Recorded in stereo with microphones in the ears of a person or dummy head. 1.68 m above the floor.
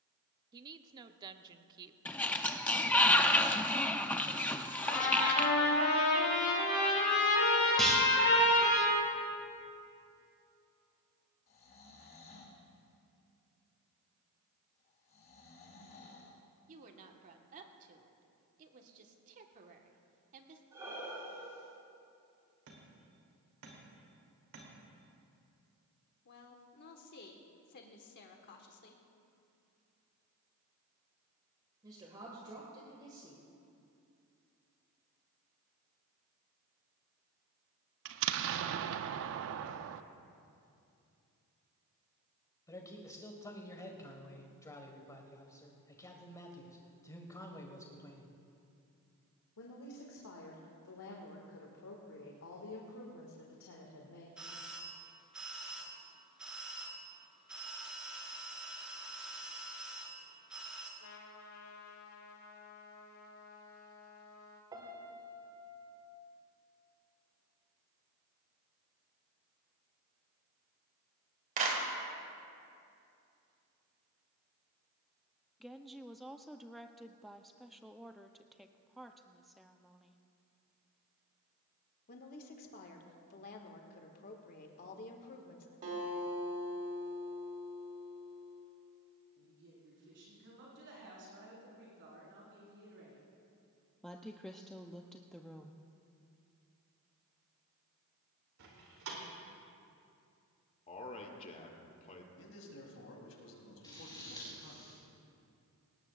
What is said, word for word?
He needs no dungeon keep. You were not brought up to it. It was just temporary. And bes- Well, I'll see, said Miss Sarah cautiously. Mister Hobbs dropped into his seat. Better keep a still tongue in your head, Conway, dryly replied the officer, a Captain Matthews, to whom Conway was complaining. When the lease expired, the landlord could appropriate all the improvements that the tenant had made. Genji was also directed by special order to take part in the ceremony. When the lease expired, the landlord could appropriate all the improvements. When you get your fish, you come up to the house right at the creek bar, and I'll give you a drink. Monte Cristo looked at the room. All right, Jack, replied. In this, therefore, which was the most important part of the contract,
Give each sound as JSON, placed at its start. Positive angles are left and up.
{"t": 0.5, "sound": "a woman speaking", "side_deg": -30, "distance_m": 0.7}
{"t": 2.0, "sound": "a sliding door", "side_deg": 5, "distance_m": 0.6}
{"t": 4.8, "sound": "a trumpet", "side_deg": 65, "distance_m": 5.0}
{"t": 7.8, "sound": "a clunk", "side_deg": 10, "distance_m": 1.7}
{"t": 11.5, "sound": "snoring", "side_deg": 50, "distance_m": 1.8}
{"t": 16.7, "sound": "a woman speaking", "side_deg": -50, "distance_m": 1.2}
{"t": 20.7, "sound": "breathing", "side_deg": -10, "distance_m": 2.5}
{"t": 22.7, "sound": "hammering", "side_deg": -70, "distance_m": 2.5}
{"t": 26.2, "sound": "a woman speaking", "side_deg": 60, "distance_m": 1.3}
{"t": 31.8, "sound": "a woman speaking", "side_deg": -30, "distance_m": 1.7}
{"t": 38.0, "sound": "an explosion", "side_deg": -75, "distance_m": 0.6}
{"t": 42.7, "sound": "a man speaking", "side_deg": 25, "distance_m": 1.4}
{"t": 49.6, "sound": "a woman speaking", "side_deg": 75, "distance_m": 1.7}
{"t": 54.4, "sound": "a doorbell", "side_deg": -10, "distance_m": 2.0}
{"t": 61.0, "sound": "a trumpet", "side_deg": 80, "distance_m": 1.3}
{"t": 64.7, "sound": "a piano", "side_deg": -15, "distance_m": 1.5}
{"t": 71.6, "sound": "a clap", "side_deg": -50, "distance_m": 2.5}
{"t": 75.6, "sound": "a woman speaking", "side_deg": -5, "distance_m": 0.5}
{"t": 82.1, "sound": "a woman speaking", "side_deg": 45, "distance_m": 1.5}
{"t": 85.8, "sound": "a guitar", "side_deg": -55, "distance_m": 3.0}
{"t": 89.4, "sound": "a woman speaking", "side_deg": -50, "distance_m": 4.5}
{"t": 94.0, "sound": "a woman speaking", "side_deg": 0, "distance_m": 0.5}
{"t": 98.6, "sound": "a door slam", "side_deg": -60, "distance_m": 2.5}
{"t": 100.9, "sound": "a man speaking", "side_deg": 35, "distance_m": 1.7}
{"t": 102.4, "sound": "a man speaking", "side_deg": 70, "distance_m": 3.0}
{"t": 103.8, "sound": "scissors", "side_deg": 25, "distance_m": 4.5}